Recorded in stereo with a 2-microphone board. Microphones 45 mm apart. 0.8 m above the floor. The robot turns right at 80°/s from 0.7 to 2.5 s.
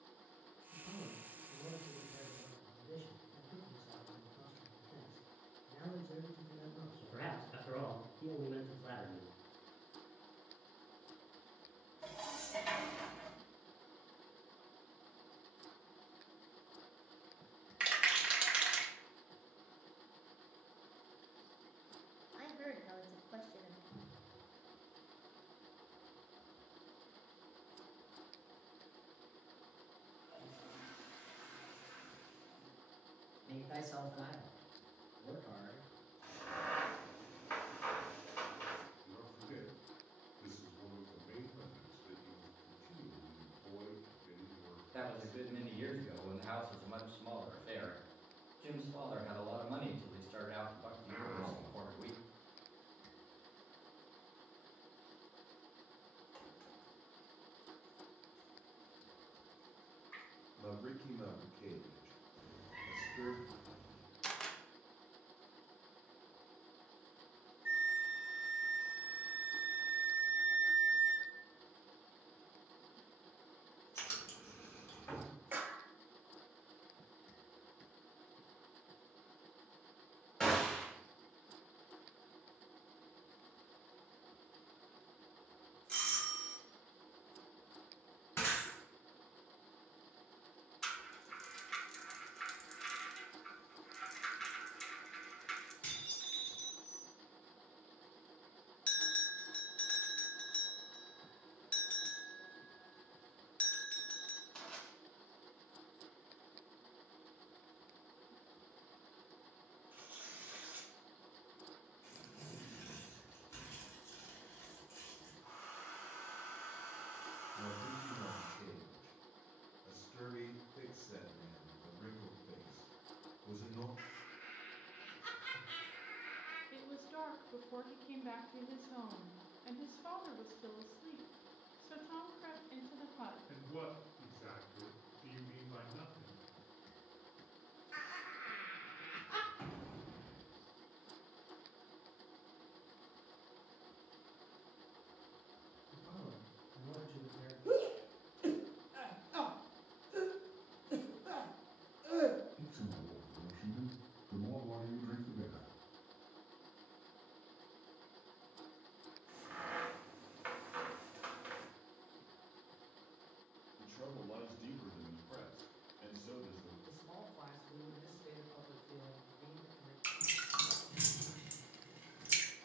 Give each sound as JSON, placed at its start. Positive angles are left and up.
{"t": 0.7, "sound": "a man speaking", "azimuth_deg": -25, "distance_m": 2.0}
{"t": 7.0, "sound": "a man speaking", "side_deg": 60, "distance_m": 2.5}
{"t": 12.0, "sound": "dishes clattering", "side_deg": 10, "distance_m": 0.7}
{"t": 17.8, "sound": "a rattle", "side_deg": -20, "distance_m": 0.8}
{"t": 22.4, "sound": "a woman speaking", "side_deg": -5, "distance_m": 0.6}
{"t": 23.9, "sound": "a cupboard door", "side_deg": 50, "distance_m": 1.3}
{"t": 30.2, "sound": "a toilet flushing", "side_deg": 60, "distance_m": 2.5}
{"t": 33.5, "sound": "a man speaking", "side_deg": -5, "distance_m": 1.6}
{"t": 36.2, "sound": "a crack", "side_deg": 70, "distance_m": 2.0}
{"t": 39.0, "sound": "a man speaking", "side_deg": 75, "distance_m": 1.8}
{"t": 44.9, "sound": "a man speaking", "side_deg": -35, "distance_m": 1.1}
{"t": 51.1, "sound": "a man speaking", "side_deg": -25, "distance_m": 0.5}
{"t": 56.4, "sound": "a crack", "side_deg": 30, "distance_m": 1.3}
{"t": 60.6, "sound": "a man speaking", "side_deg": -20, "distance_m": 0.9}
{"t": 62.4, "sound": "a cat meowing", "side_deg": -5, "distance_m": 0.7}
{"t": 64.2, "sound": "a camera shutter", "side_deg": 15, "distance_m": 0.5}
{"t": 67.7, "sound": "a flute", "side_deg": -50, "distance_m": 1.1}
{"t": 74.0, "sound": "writing", "side_deg": 75, "distance_m": 1.9}
{"t": 75.5, "sound": "a clap", "side_deg": -40, "distance_m": 0.7}
{"t": 80.4, "sound": "a gunshot", "side_deg": 15, "distance_m": 1.1}
{"t": 85.9, "sound": "a doorbell", "side_deg": 25, "distance_m": 1.5}
{"t": 88.4, "sound": "breaking glass", "side_deg": 60, "distance_m": 1.9}
{"t": 90.8, "sound": "a rattle", "side_deg": 10, "distance_m": 0.6}
{"t": 95.8, "sound": "dishes clattering", "side_deg": 40, "distance_m": 1.8}
{"t": 98.9, "sound": "a bell", "side_deg": 30, "distance_m": 0.6}
{"t": 104.5, "sound": "crushing", "side_deg": 20, "distance_m": 1.6}
{"t": 109.9, "sound": "tearing paper", "side_deg": -35, "distance_m": 0.7}
{"t": 112.0, "sound": "tearing paper", "side_deg": 75, "distance_m": 1.1}
{"t": 115.4, "sound": "a hair dryer", "side_deg": 85, "distance_m": 2.0}
{"t": 117.5, "sound": "a man speaking", "side_deg": 60, "distance_m": 2.5}
{"t": 124.0, "sound": "laughter", "side_deg": 50, "distance_m": 1.4}
{"t": 126.7, "sound": "a woman speaking", "side_deg": 35, "distance_m": 0.6}
{"t": 133.5, "sound": "a man speaking", "side_deg": 70, "distance_m": 2.0}
{"t": 137.9, "sound": "laughter", "side_deg": 65, "distance_m": 1.7}
{"t": 139.6, "sound": "an explosion", "side_deg": 50, "distance_m": 1.3}
{"t": 145.9, "sound": "a man speaking", "side_deg": 65, "distance_m": 1.7}
{"t": 147.7, "sound": "a shout", "side_deg": -40, "distance_m": 0.7}
{"t": 152.6, "sound": "a man speaking", "side_deg": -45, "distance_m": 1.2}
{"t": 159.3, "sound": "a crack", "side_deg": -30, "distance_m": 0.7}
{"t": 163.8, "sound": "a man speaking", "side_deg": 35, "distance_m": 1.1}
{"t": 166.8, "sound": "a man speaking", "side_deg": 45, "distance_m": 1.3}
{"t": 170.0, "sound": "dripping", "side_deg": -40, "distance_m": 0.6}